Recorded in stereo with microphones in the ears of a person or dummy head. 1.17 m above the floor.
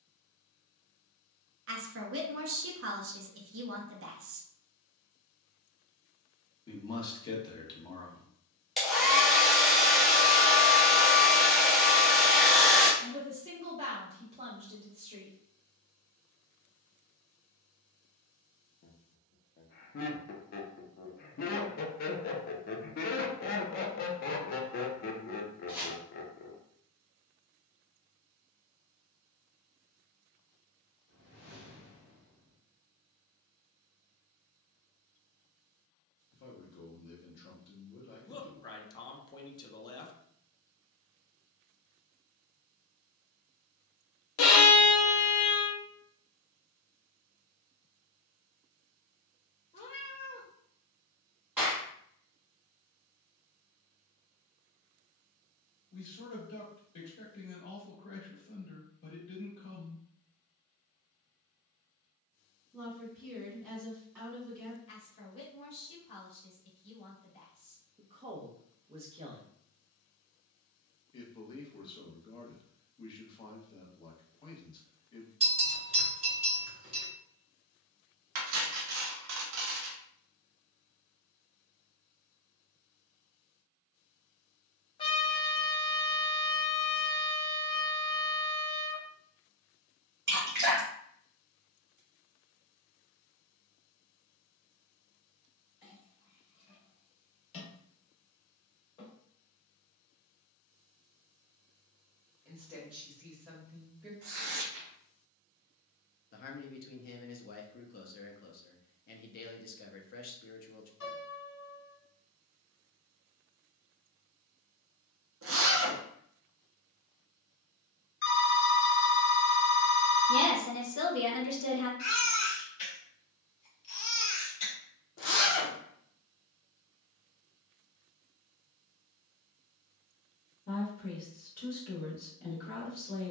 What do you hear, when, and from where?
1.7 s a woman speaking: 60° right (ahead or behind), 0.6 m
6.7 s a man speaking: 25° left (ahead or behind), 0.9 m
8.8 s a hair dryer: 5° right (ahead or behind), 0.5 m
13.0 s a woman speaking: 30° right (ahead or behind), 0.9 m
18.8 s laughter: 45° left (ahead or behind), 0.6 m
25.7 s chopping: 15° right (ahead or behind), 0.8 m
31.1 s a whoosh: 60° right (ahead or behind), 1.2 m
36.3 s a man speaking: 50° left (ahead or behind), 0.7 m
38.3 s a man speaking: 20° left (ahead or behind), 0.6 m
44.4 s a violin: 70° left (ahead or behind), 0.5 m
49.7 s a cat meowing: 25° left (ahead or behind), 0.8 m
51.6 s a clap: 10° right (ahead or behind), 1.5 m
55.9 s a man speaking: 60° left (ahead or behind), 1.2 m
62.7 s a woman speaking: 10° right (ahead or behind), 1.6 m
64.9 s a woman speaking: 30° left (ahead or behind), 1.2 m
68.0 s a woman speaking: 30° right (ahead or behind), 0.7 m
71.1 s a man speaking: 30° left (ahead or behind), 0.8 m
75.4 s a bell: 30° right (ahead or behind), 1.4 m
78.3 s cutlery clinking: 70° right (ahead or behind), 0.6 m
85.0 s a trumpet: 30° left (ahead or behind), 0.7 m
90.3 s dripping: 55° right (ahead or behind), 1.2 m
95.8 s a clink: 35° left (ahead or behind), 1.2 m
102.5 s a woman speaking: 5° right (ahead or behind), 1.1 m
104.2 s tearing paper: 55° right (ahead or behind), 0.5 m
106.3 s a man speaking: 45° left (ahead or behind), 0.6 m
111.0 s a piano: 65° left (ahead or behind), 1.6 m
115.4 s a zipper: 65° right (ahead or behind), 0.7 m
118.2 s a phone ringing: 75° left (ahead or behind), 1.4 m
120.3 s a woman speaking: 80° left, 1.0 m
122.0 s a baby crying: 35° left (ahead or behind), 1.1 m
125.2 s a zipper: 55° left (ahead or behind), 0.8 m
130.7 s a woman speaking: 45° left (ahead or behind), 1.1 m